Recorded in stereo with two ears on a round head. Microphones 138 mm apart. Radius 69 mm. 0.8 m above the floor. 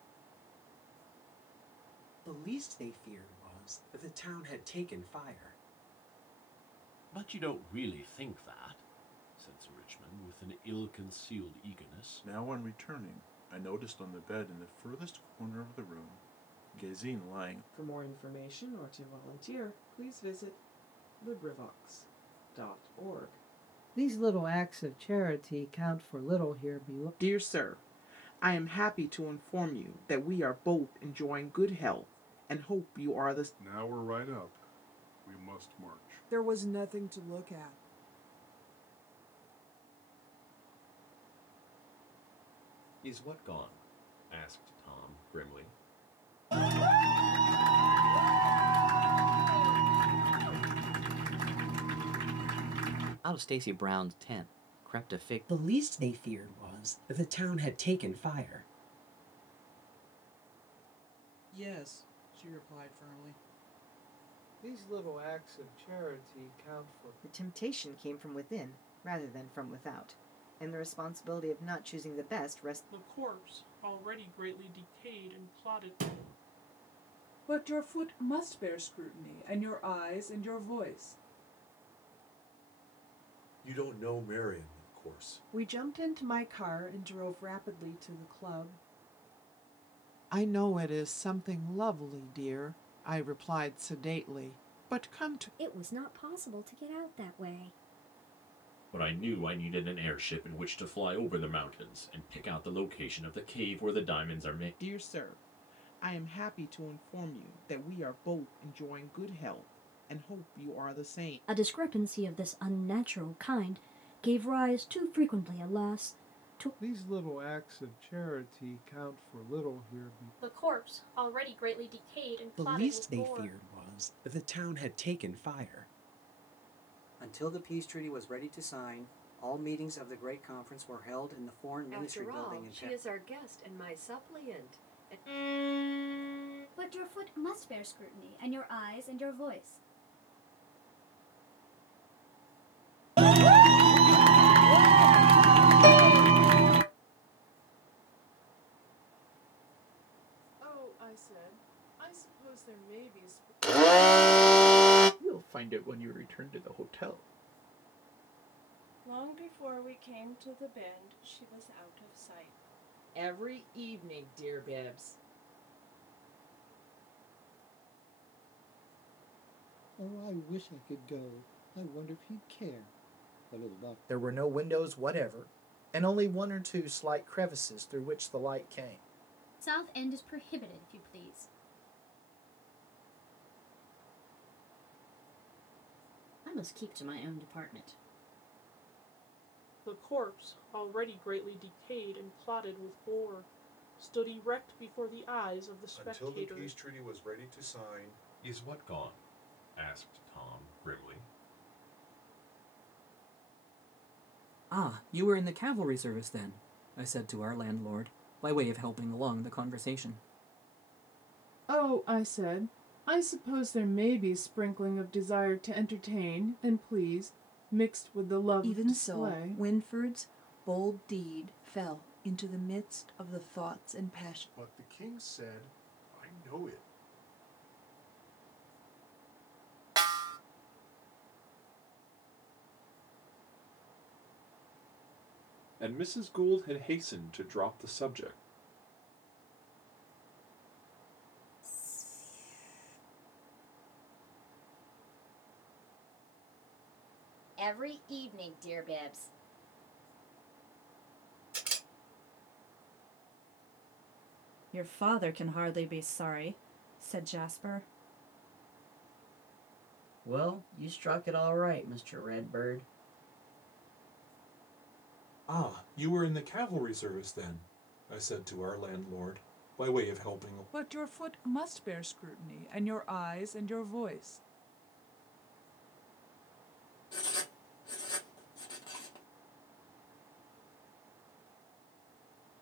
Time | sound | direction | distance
2.2 | a woman speaking | 5° right (ahead or behind) | 2.5 m
7.1 | a man speaking | 10° left (ahead or behind) | 0.9 m
12.2 | a man speaking | 5° right (ahead or behind) | 1.1 m
17.7 | a woman speaking | 30° left (ahead or behind) | 1.2 m
24.0 | a man speaking | 5° left (ahead or behind) | 0.6 m
27.2 | a woman speaking | 15° left (ahead or behind) | 0.7 m
33.6 | a man speaking | 10° right (ahead or behind) | 1.1 m
36.3 | a woman speaking | 15° right (ahead or behind) | 0.7 m
43.0 | a man speaking | 40° left (ahead or behind) | 0.8 m
46.5 | a clap | 30° right (ahead or behind) | 2 m
53.2 | a man speaking | 30° right (ahead or behind) | 0.6 m
55.5 | a woman speaking | 50° right (ahead or behind) | 1.4 m
61.5 | a woman speaking | centre (ahead or behind) | 1.4 m
64.6 | a man speaking | 10° right (ahead or behind) | 2.5 m
67.2 | a man speaking | 5° left (ahead or behind) | 1.0 m
72.9 | a woman speaking | 70° right (ahead or behind) | 1.9 m
76.0 | a thud | 55° right (ahead or behind) | 1.0 m
77.5 | a woman speaking | 15° left (ahead or behind) | 1.7 m
83.6 | a man speaking | 35° left (ahead or behind) | 1.6 m
85.5 | a woman speaking | 25° right (ahead or behind) | 1.4 m
90.3 | a woman speaking | 5° right (ahead or behind) | 0.5 m
95.6 | a woman speaking | 40° right (ahead or behind) | 0.7 m
98.9 | a man speaking | 40° left (ahead or behind) | 1.5 m
104.8 | a woman speaking | 45° left (ahead or behind) | 0.5 m
111.5 | a woman speaking | 10° right (ahead or behind) | 0.8 m
116.8 | a man speaking | 5° left (ahead or behind) | 0.6 m
120.4 | a woman speaking | 20° right (ahead or behind) | 2.5 m
122.6 | a woman speaking | 45° right (ahead or behind) | 0.5 m
127.2 | a man speaking | 20° left (ahead or behind) | 1.0 m
131.9 | a woman speaking | 10° right (ahead or behind) | 2.5 m
135.3 | a violin | 70° left (ahead or behind) | 1.0 m
136.8 | a woman speaking | 5° left (ahead or behind) | 1.8 m
143.2 | a clap | 40° right (ahead or behind) | 0.6 m
145.8 | a piano | 20° right (ahead or behind) | 2.5 m
150.6 | a woman speaking | 15° right (ahead or behind) | 2.5 m
153.6 | a blender | 5° left (ahead or behind) | 0.8 m
155.2 | a man speaking | 15° right (ahead or behind) | 0.6 m
159.1 | a woman speaking | 45° right (ahead or behind) | 1.9 m
163.2 | a woman speaking | 40° right (ahead or behind) | 0.9 m
170.0 | a man speaking | 40° left (ahead or behind) | 0.8 m
174.1 | a man speaking | 15° right (ahead or behind) | 0.7 m
179.6 | a woman speaking | 50° left (ahead or behind) | 0.9 m
186.4 | a woman speaking | 20° right (ahead or behind) | 1.5 m
189.9 | a woman speaking | 20° left (ahead or behind) | 1.0 m
195.9 | a man speaking | 10° right (ahead or behind) | 2.5 m
198.4 | a man speaking | 35° left (ahead or behind) | 2 m
204.7 | a man speaking | 20° right (ahead or behind) | 0.8 m
211.7 | a woman speaking | 25° right (ahead or behind) | 0.9 m
218.6 | a woman speaking | 5° left (ahead or behind) | 1.0 m
224.6 | a man speaking | 20° right (ahead or behind) | 2.5 m
230.0 | a snare drum | 25° right (ahead or behind) | 0.7 m
235.8 | a man speaking | 35° right (ahead or behind) | 1.7 m
241.6 | whispering | 50° left (ahead or behind) | 0.9 m
247.6 | a woman speaking | centre (ahead or behind) | 2.0 m
251.5 | a camera shutter | 10° right (ahead or behind) | 2 m
254.7 | a woman speaking | 45° right (ahead or behind) | 0.7 m
260.2 | a man speaking | 60° right (ahead or behind) | 1.2 m
265.5 | a man speaking | 25° left (ahead or behind) | 1.9 m
270.7 | a woman speaking | centre (ahead or behind) | 0.5 m
277.1 | writing | 25° left (ahead or behind) | 1.1 m